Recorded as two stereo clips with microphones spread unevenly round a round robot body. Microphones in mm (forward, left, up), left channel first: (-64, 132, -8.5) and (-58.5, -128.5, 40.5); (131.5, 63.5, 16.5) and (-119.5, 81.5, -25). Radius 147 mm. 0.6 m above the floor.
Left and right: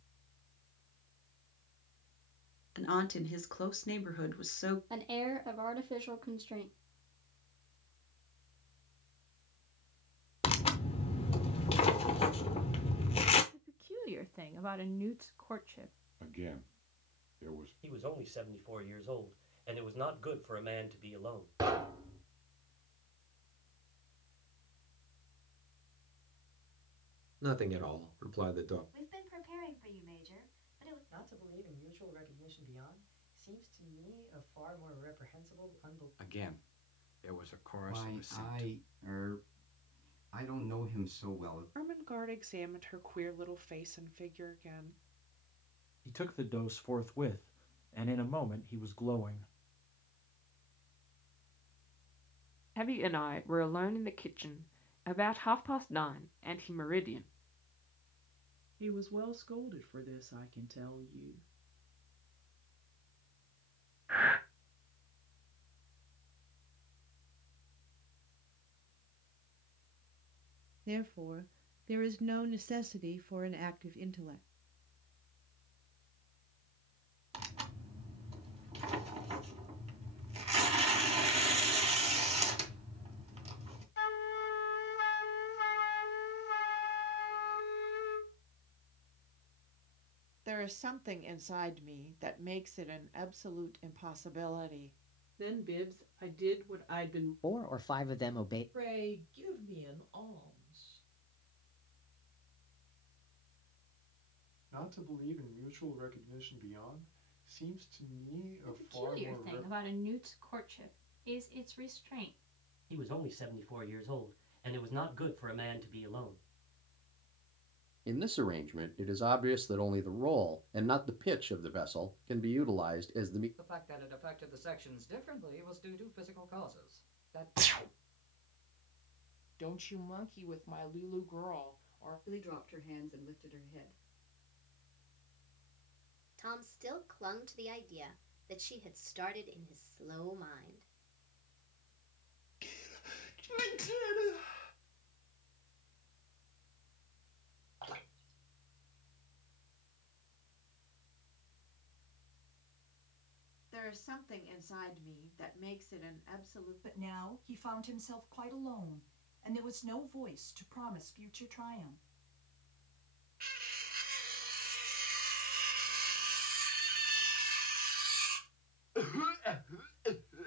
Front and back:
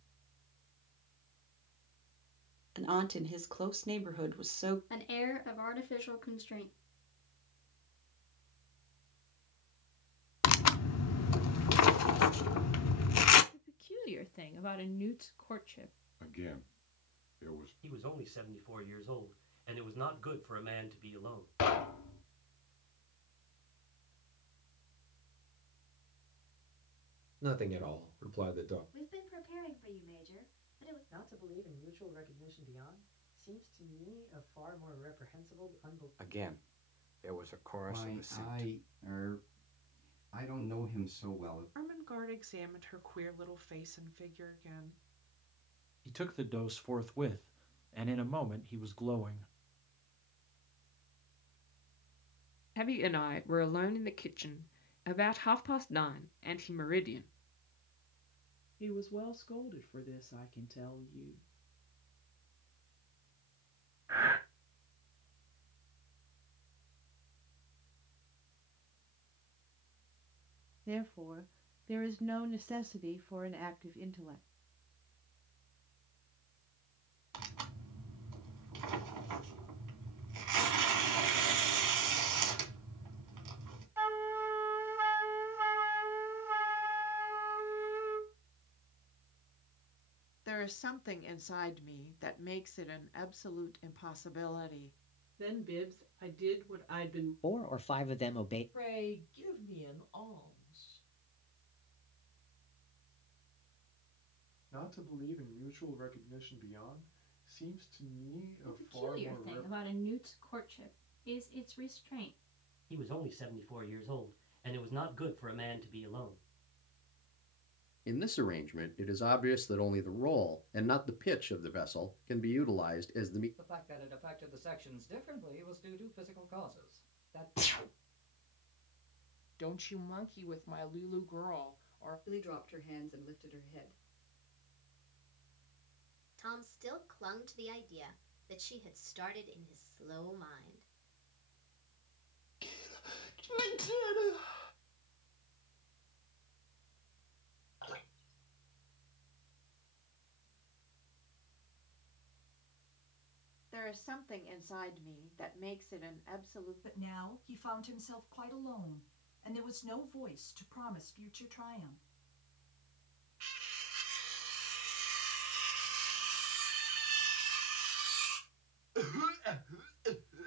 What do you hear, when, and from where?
2.8 s a woman speaking: 115° left, 1.7 m
4.9 s a woman speaking: 10° right, 1.3 m
10.4 s tearing paper: 25° left, 0.7 m
13.5 s a woman speaking: 10° left, 0.5 m
16.2 s a man speaking: 25° right, 0.8 m
17.8 s a man speaking: 155° right, 3 m
21.6 s knocking: 5° right, 0.7 m
27.4 s a man speaking: 125° right, 1.8 m
28.9 s a woman speaking: 75° right, 4.5 m
31.1 s a man speaking: 100° right, 3.5 m
36.2 s a man speaking: 100° left, 1.3 m
37.9 s a man speaking: 110° right, 3.5 m
41.8 s a woman speaking: 150° right, 1.2 m
46.0 s a man speaking: 115° left, 1.1 m
52.8 s a woman speaking: 30° left, 0.6 m
58.8 s a woman speaking: 60° right, 1.0 m
64.1 s breathing: 165° left, 1.2 m
70.9 s a woman speaking: 130° right, 0.7 m
77.3 s tearing paper: 155° right, 2.5 m
84.0 s a flute: 105° left, 0.7 m
90.5 s a woman speaking: 25° right, 0.7 m
95.4 s a woman speaking: 145° right, 1.5 m
97.4 s a man speaking: 60° left, 0.7 m
98.7 s a man speaking: 40° right, 2.5 m
104.7 s a man speaking: 85° right, 4 m
108.7 s a woman speaking: 80° right, 3.5 m
112.9 s a man speaking: 90° right, 4 m
118.1 s a man speaking: 20° right, 0.8 m
123.6 s a man speaking: 120° right, 3 m
127.6 s a gunshot: 75° right, 1.5 m
129.6 s a woman speaking: 40° left, 1.2 m
132.3 s a woman speaking: 30° left, 1.6 m
136.4 s a woman speaking: 150° right, 1.9 m
142.6 s a sneeze: 70° left, 0.8 m
147.8 s dripping: 60° right, 3.5 m
153.7 s a woman speaking: 85° left, 1.6 m
156.8 s a woman speaking: 50° right, 2.5 m
163.4 s cutlery clinking: 145° right, 1.7 m
168.9 s a cough: 165° left, 1.9 m